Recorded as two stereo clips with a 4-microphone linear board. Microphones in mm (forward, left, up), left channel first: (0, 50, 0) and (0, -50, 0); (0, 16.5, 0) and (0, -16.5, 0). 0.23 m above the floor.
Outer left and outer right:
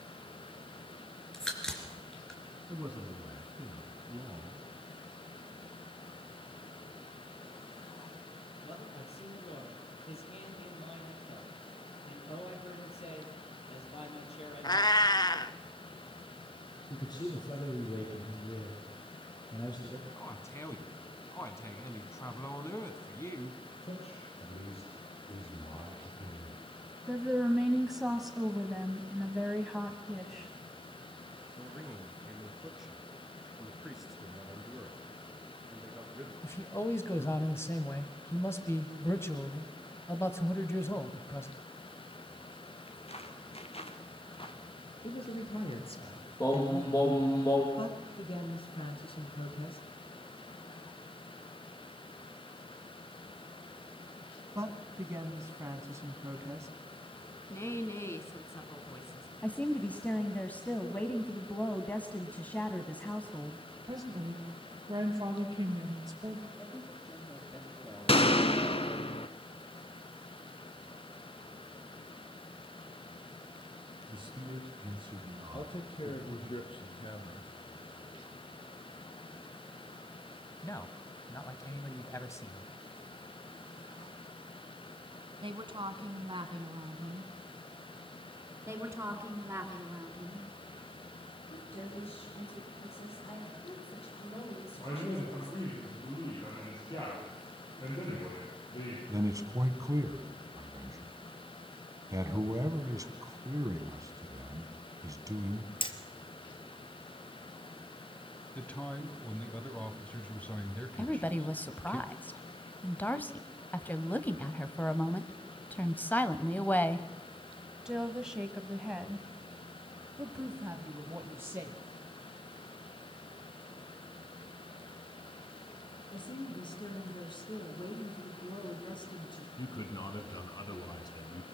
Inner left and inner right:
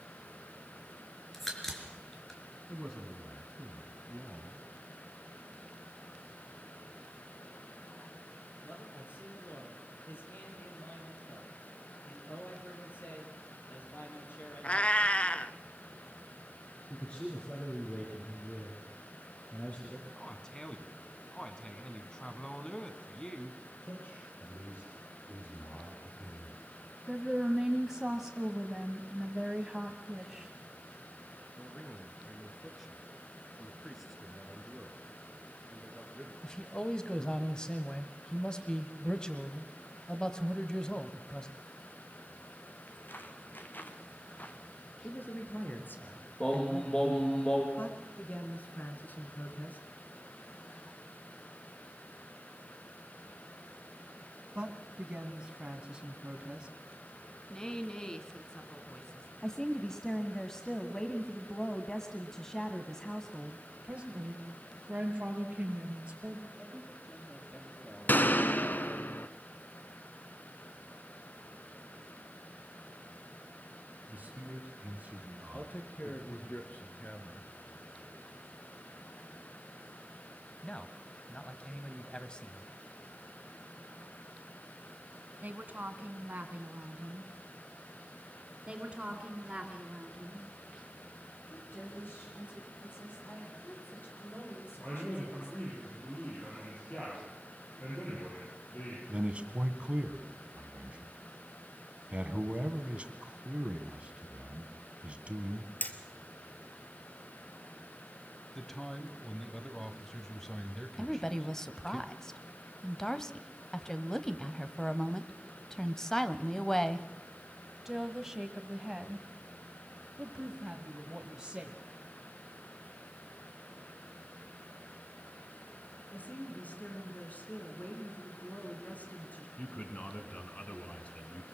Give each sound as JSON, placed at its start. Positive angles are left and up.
{"t": 1.3, "sound": "a crack", "side_deg": 5, "distance_m": 4.0}
{"t": 2.7, "sound": "a man speaking", "side_deg": -15, "distance_m": 2.5}
{"t": 8.6, "sound": "a man speaking", "side_deg": 80, "distance_m": 5.5}
{"t": 14.6, "sound": "a cat meowing", "side_deg": 45, "distance_m": 0.8}
{"t": 16.9, "sound": "a man speaking", "side_deg": 45, "distance_m": 4.0}
{"t": 20.1, "sound": "a man speaking", "side_deg": 30, "distance_m": 2.0}
{"t": 23.8, "sound": "a man speaking", "side_deg": 80, "distance_m": 6.0}
{"t": 27.1, "sound": "a woman speaking", "side_deg": -5, "distance_m": 1.5}
{"t": 31.6, "sound": "a man speaking", "side_deg": -5, "distance_m": 3.0}
{"t": 36.4, "sound": "a man speaking", "side_deg": 25, "distance_m": 1.3}
{"t": 42.9, "sound": "footsteps", "side_deg": 85, "distance_m": 3.0}
{"t": 45.0, "sound": "a man speaking", "side_deg": 70, "distance_m": 3.5}
{"t": 46.4, "sound": "singing", "side_deg": 30, "distance_m": 5.5}
{"t": 47.8, "sound": "a man speaking", "side_deg": 60, "distance_m": 3.0}
{"t": 54.5, "sound": "a man speaking", "side_deg": -30, "distance_m": 2.0}
{"t": 57.5, "sound": "a woman speaking", "side_deg": 25, "distance_m": 2.0}
{"t": 59.4, "sound": "a woman speaking", "side_deg": 15, "distance_m": 1.3}
{"t": 63.8, "sound": "a woman speaking", "side_deg": -40, "distance_m": 6.0}
{"t": 66.5, "sound": "a man speaking", "side_deg": 25, "distance_m": 5.5}
{"t": 68.1, "sound": "a gunshot", "side_deg": 70, "distance_m": 0.9}
{"t": 74.1, "sound": "a man speaking", "side_deg": -50, "distance_m": 2.5}
{"t": 75.5, "sound": "a man speaking", "side_deg": 60, "distance_m": 3.0}
{"t": 80.6, "sound": "a man speaking", "side_deg": 30, "distance_m": 1.4}
{"t": 85.4, "sound": "a woman speaking", "side_deg": -55, "distance_m": 2.5}
{"t": 88.7, "sound": "a woman speaking", "side_deg": -20, "distance_m": 2.5}
{"t": 91.5, "sound": "a woman speaking", "side_deg": 75, "distance_m": 9.0}
{"t": 94.8, "sound": "a man speaking", "side_deg": 45, "distance_m": 7.5}
{"t": 99.1, "sound": "a man speaking", "side_deg": -35, "distance_m": 1.8}
{"t": 105.8, "sound": "hammering", "side_deg": 55, "distance_m": 1.5}
{"t": 108.5, "sound": "a man speaking", "side_deg": 15, "distance_m": 1.7}
{"t": 111.0, "sound": "a woman speaking", "side_deg": 15, "distance_m": 1.0}
{"t": 117.8, "sound": "a woman speaking", "side_deg": -5, "distance_m": 1.4}
{"t": 120.2, "sound": "a woman speaking", "side_deg": -25, "distance_m": 1.5}
{"t": 126.1, "sound": "a woman speaking", "side_deg": 50, "distance_m": 3.0}
{"t": 129.6, "sound": "a man speaking", "side_deg": 45, "distance_m": 2.5}